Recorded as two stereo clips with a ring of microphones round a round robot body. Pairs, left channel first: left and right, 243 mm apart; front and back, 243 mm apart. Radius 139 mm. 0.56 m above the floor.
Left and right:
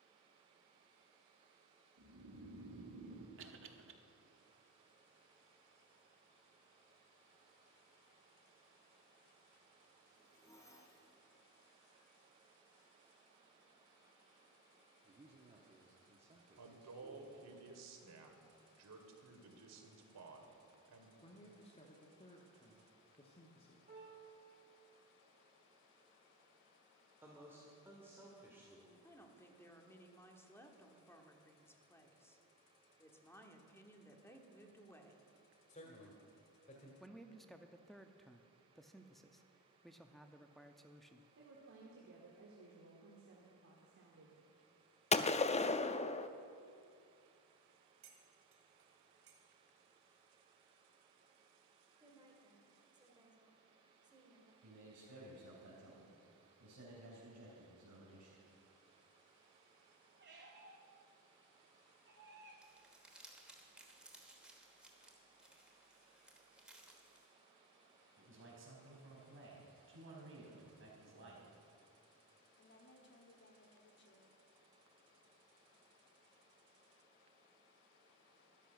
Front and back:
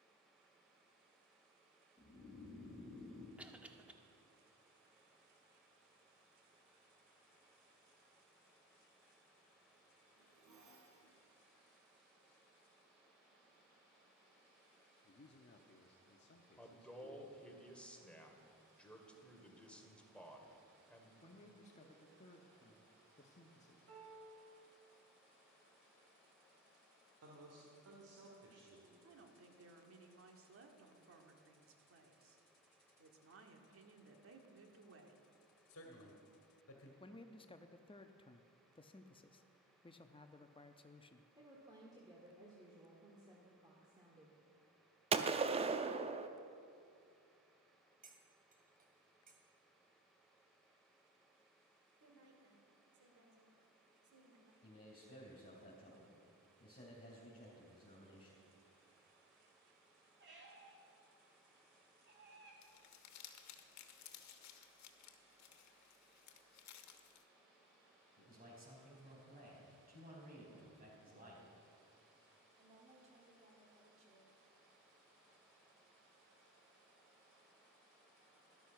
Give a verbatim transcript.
A dull, hideous snap jerked through the distant body. And finally we started the third term, the synthesis. A most unselfish. I don't think there are many mice left on Farmer Green's place. It's my opinion that they've moved away. Certainly. But when we've discovered the third term, the synthesis, we shall have the required solution. They were playing together as usual when seven o'clock sounded. He may spare himself that trouble. The Senate has rejected his nomination. It was like something from a play, too unreal to affect his life.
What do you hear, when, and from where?
2.0 s snoring: 90° right, 4 m
3.4 s a cough: 95° right, 1.3 m
10.2 s a zipper: 170° left, 2.5 m
15.0 s a man speaking: 30° right, 0.9 m
16.6 s a man speaking: 85° right, 1.9 m
21.2 s a man speaking: 40° left, 1.1 m
23.9 s a piano: 145° right, 6 m
27.2 s a man speaking: 170° right, 1.9 m
29.0 s a woman speaking: 170° left, 1.5 m
35.7 s a man speaking: 30° left, 1.5 m
37.0 s a man speaking: straight ahead, 0.6 m
41.4 s a woman speaking: 110° right, 1.8 m
45.1 s a gunshot: 135° left, 0.6 m
48.0 s cutlery clinking: 125° right, 2 m
52.0 s a woman speaking: 160° right, 1.9 m
54.6 s a man speaking: 60° right, 3.5 m
60.2 s a squeak: 135° right, 2.5 m
62.6 s crumpling: 5° right, 1.0 m
68.2 s a man speaking: 125° right, 5 m
72.6 s a woman speaking: 120° left, 1.8 m